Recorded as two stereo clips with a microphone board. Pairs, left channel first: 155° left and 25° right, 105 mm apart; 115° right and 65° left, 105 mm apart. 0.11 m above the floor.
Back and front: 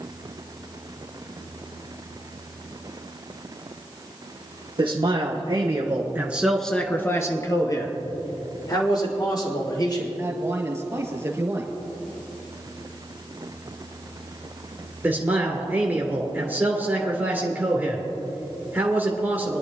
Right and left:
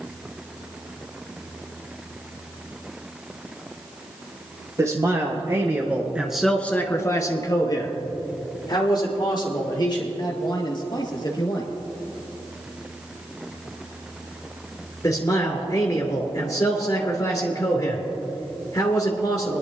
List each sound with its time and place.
4.8 s a man speaking: 20° left, 2.5 m; by 10.1 s 155° right, 5 m
10.2 s a man speaking: 80° right, 1.9 m
15.0 s a man speaking: 85° right, 2 m